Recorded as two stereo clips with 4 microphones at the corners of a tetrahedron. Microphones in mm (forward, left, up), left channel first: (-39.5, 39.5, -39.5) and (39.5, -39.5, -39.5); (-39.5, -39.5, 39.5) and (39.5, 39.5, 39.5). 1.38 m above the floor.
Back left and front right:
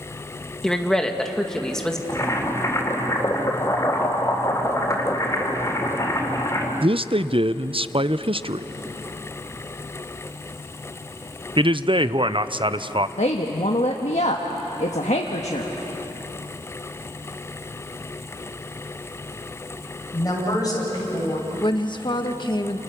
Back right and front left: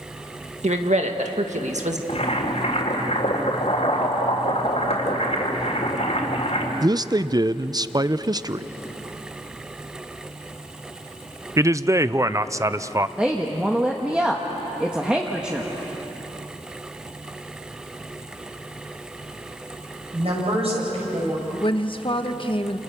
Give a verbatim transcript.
He regretted that Hercules was... This they did in spite of history. It is they who are not satisfied. They didn't want to let me up. It's a handkerchief. Numbers four. When his father came and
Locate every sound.
0.6 s a woman speaking: 50° left, 1.9 m
2.1 s boiling: 160° right, 4 m
6.8 s a man speaking: 10° right, 0.5 m
11.6 s a man speaking: 15° right, 0.6 m
13.2 s a woman speaking: 125° left, 1.5 m
20.1 s a woman speaking: 75° left, 7.5 m
21.6 s a woman speaking: straight behind, 1.3 m